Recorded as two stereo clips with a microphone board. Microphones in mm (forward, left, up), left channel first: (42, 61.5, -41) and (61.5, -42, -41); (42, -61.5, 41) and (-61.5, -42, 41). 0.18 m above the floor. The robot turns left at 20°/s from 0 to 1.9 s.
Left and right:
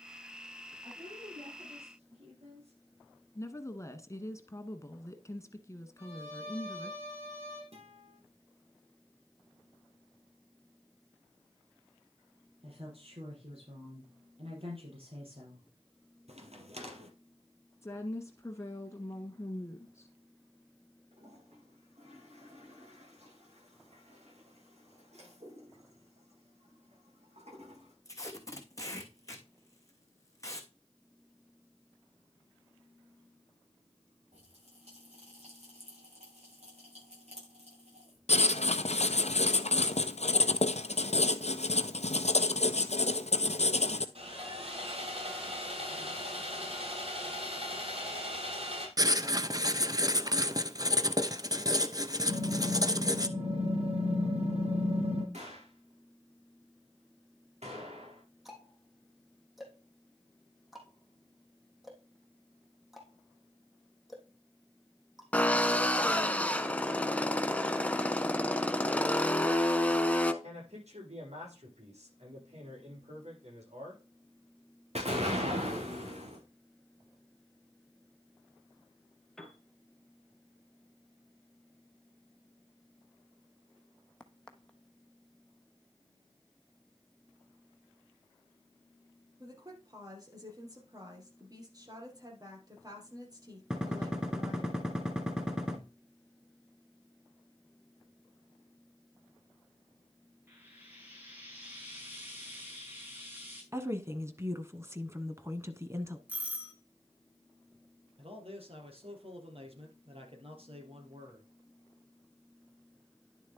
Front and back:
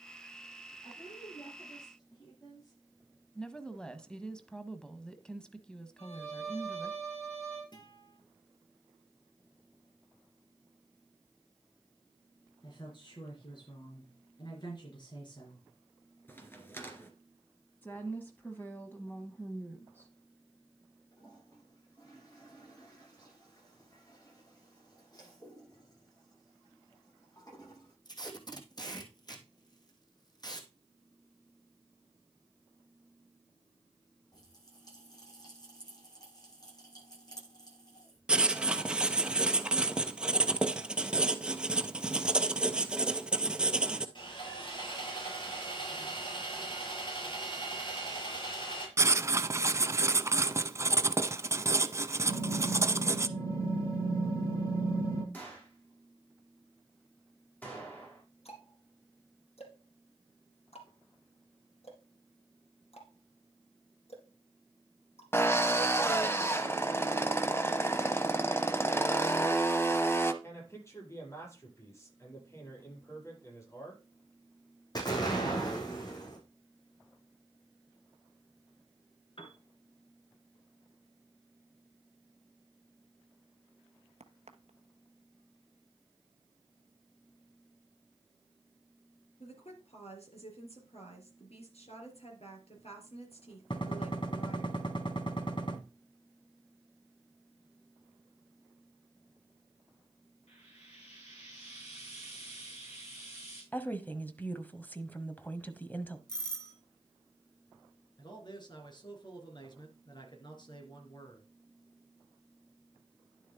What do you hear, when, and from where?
0.8 s a woman speaking: 45° right, 5.5 m; by 2.8 s 65° right, 5.5 m
3.4 s a woman speaking: 65° left, 1.2 m
6.0 s a violin: 15° right, 5.5 m
7.7 s a guitar: 60° right, 5 m
12.6 s a woman speaking: 55° right, 4.5 m
16.3 s a crack: 80° right, 2.5 m
17.8 s a woman speaking: 55° left, 1.2 m
21.1 s a toilet flushing: 70° right, 7.5 m
28.1 s tape being pulled: 40° left, 2 m
34.3 s a pop: 65° right, 7.5 m
38.3 s writing: 90° left, 0.8 m
44.1 s sawing: 55° right, 5 m
49.0 s writing: 125° right, 0.6 m
52.3 s typing on a keyboard: 70° right, 4.5 m
55.3 s a gunshot: 85° right, 5.5 m
58.5 s ticking: 10° left, 3.5 m
65.3 s a drill: 35° left, 1.0 m
70.4 s a man speaking: 75° right, 8 m
75.0 s an explosion: 65° right, 3.5 m
79.4 s a piano: 15° left, 2.5 m
84.2 s a crack: straight behind, 1.0 m
89.4 s a woman speaking: 25° right, 4.5 m
93.7 s a gunshot: straight ahead, 2 m
100.5 s frying: 10° right, 5 m
103.7 s a woman speaking: 65° right, 1.3 m
106.3 s a doorbell: 10° right, 2 m
108.2 s a man speaking: 55° right, 3.5 m